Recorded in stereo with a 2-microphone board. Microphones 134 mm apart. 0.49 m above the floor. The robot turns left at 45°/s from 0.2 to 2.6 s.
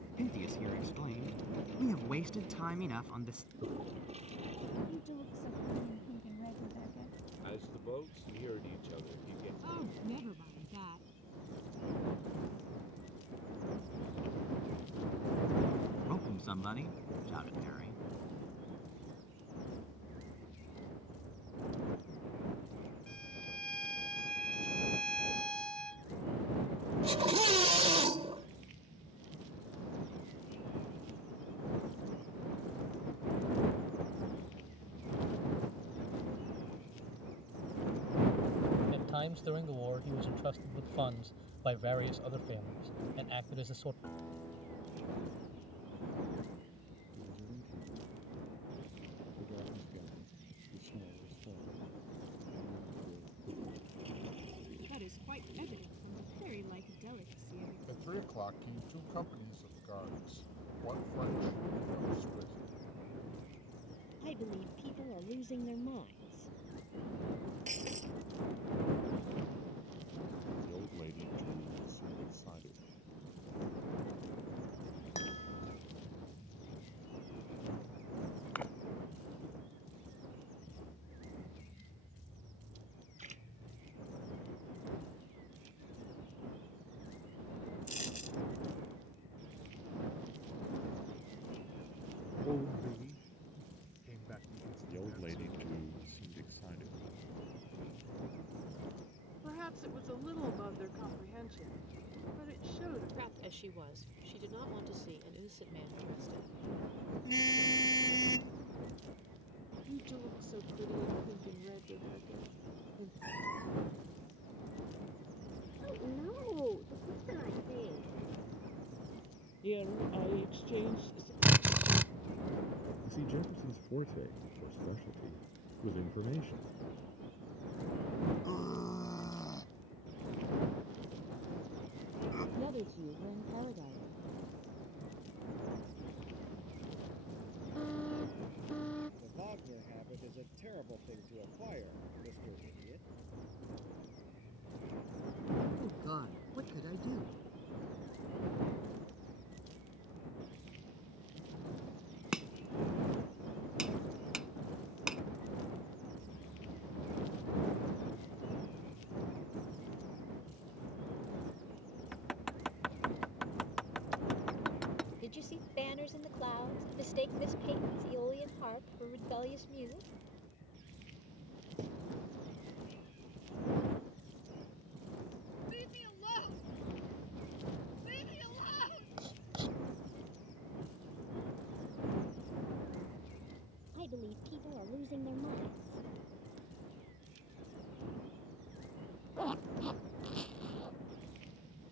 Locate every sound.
0.2 s a man speaking: 100° left; by 3.4 s 10° right
3.5 s a toilet flushing: 50° right (ahead or behind)
4.9 s a woman speaking: 65° left (ahead or behind)
7.4 s a man speaking: 55° left (ahead or behind)
9.6 s a woman speaking: 45° right (ahead or behind)
16.1 s a man speaking: 10° left (ahead or behind)
23.1 s a violin: 5° left (ahead or behind)
27.0 s a scream: 50° right (ahead or behind)
38.9 s a man speaking: 45° right (ahead or behind)
44.0 s a guitar: 20° left (ahead or behind)
47.1 s a man speaking: 60° right (ahead or behind)
53.4 s a toilet flushing: 45° right (ahead or behind)
54.9 s a woman speaking: 75° right (ahead or behind)
57.9 s a man speaking: 45° left (ahead or behind)
64.2 s a woman speaking: 65° left (ahead or behind)
67.7 s breaking glass: 65° right (ahead or behind)
70.6 s a man speaking: 20° left (ahead or behind)
75.2 s a chime: 60° left (ahead or behind)
78.5 s a splash: 15° left (ahead or behind)
83.2 s a splash: 65° right (ahead or behind)
87.9 s a dropped coin: 70° left (ahead or behind)
92.5 s a man speaking: centre (ahead or behind)
94.9 s a man speaking: 15° left (ahead or behind)
99.4 s a woman speaking: 10° right (ahead or behind)
103.2 s a woman speaking: 55° right (ahead or behind)
107.2 s a car horn: 30° left (ahead or behind)
109.9 s a woman speaking: 40° right (ahead or behind)
113.2 s a cat meowing: 15° left (ahead or behind)
115.8 s a woman speaking: 5° left (ahead or behind)
119.6 s a woman speaking: 45° left (ahead or behind)
121.4 s a drill: 15° right (ahead or behind)
123.1 s a man speaking: 70° left (ahead or behind)
128.4 s a scream: 25° left (ahead or behind)
132.6 s a woman speaking: 55° right (ahead or behind)
137.8 s an alarm: 10° left (ahead or behind)
139.2 s a man speaking: 65° right (ahead or behind)
145.8 s a man speaking: 30° right (ahead or behind)
152.3 s chopping: 5° right (ahead or behind)
162.1 s hammering: centre (ahead or behind)
165.2 s a woman speaking: 65° left (ahead or behind)
171.8 s a thud: 65° right (ahead or behind)
175.7 s a shout: 80° left
179.2 s writing: 40° right (ahead or behind)
183.9 s a woman speaking: 60° right (ahead or behind)
189.4 s a zipper: 10° left (ahead or behind)